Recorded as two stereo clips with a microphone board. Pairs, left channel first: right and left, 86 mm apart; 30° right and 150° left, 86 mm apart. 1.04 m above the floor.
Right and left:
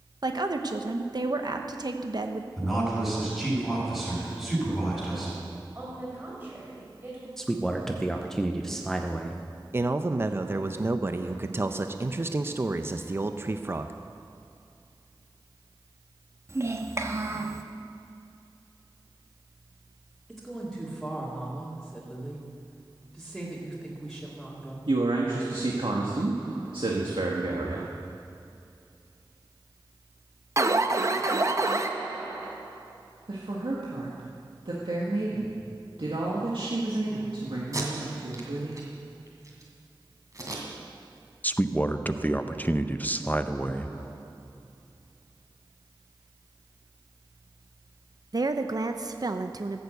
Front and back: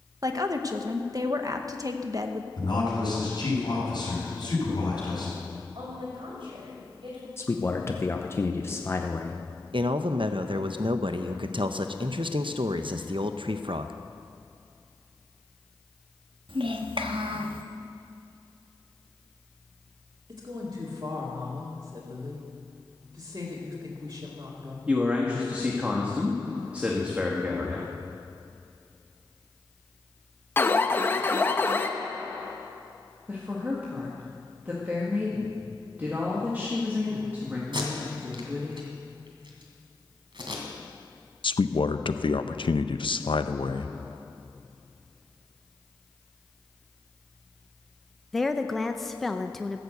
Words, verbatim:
Like other children, they were apt to take to bed with The Nautilus's chief officer supervised us. On the contrary, Sweetwater took the opportunity to slide away. In all the meadow, there was nobody who could tell such interesting stories as the old tree frog. It's going too far, Mama, said Lily. To say that you think we shall not go. You are anxious to see Constance, said Miss Farragut. But for her part, the fair maiden did all that she was able to bring her to good. Sweetwater took the opportunity to slide away. There the glance fell into an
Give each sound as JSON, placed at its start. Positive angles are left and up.
{"t": 0.2, "sound": "a woman speaking", "azimuth_deg": 115, "distance_m": 0.9}
{"t": 2.6, "sound": "a man speaking", "azimuth_deg": 0, "distance_m": 5.5}
{"t": 5.8, "sound": "a woman speaking", "azimuth_deg": 150, "distance_m": 6.0}
{"t": 7.4, "sound": "a man speaking", "azimuth_deg": -10, "distance_m": 0.7}
{"t": 9.7, "sound": "a man speaking", "azimuth_deg": 150, "distance_m": 0.5}
{"t": 16.5, "sound": "a child speaking", "azimuth_deg": 145, "distance_m": 1.2}
{"t": 20.3, "sound": "a woman speaking", "azimuth_deg": 180, "distance_m": 2.0}
{"t": 24.9, "sound": "a man speaking", "azimuth_deg": 75, "distance_m": 1.3}
{"t": 30.6, "sound": "an alarm", "azimuth_deg": 35, "distance_m": 0.7}
{"t": 33.3, "sound": "a woman speaking", "azimuth_deg": 85, "distance_m": 1.7}
{"t": 37.7, "sound": "tape being pulled", "azimuth_deg": 135, "distance_m": 2.5}
{"t": 41.4, "sound": "a man speaking", "azimuth_deg": -20, "distance_m": 0.6}
{"t": 48.3, "sound": "a woman speaking", "azimuth_deg": 55, "distance_m": 0.5}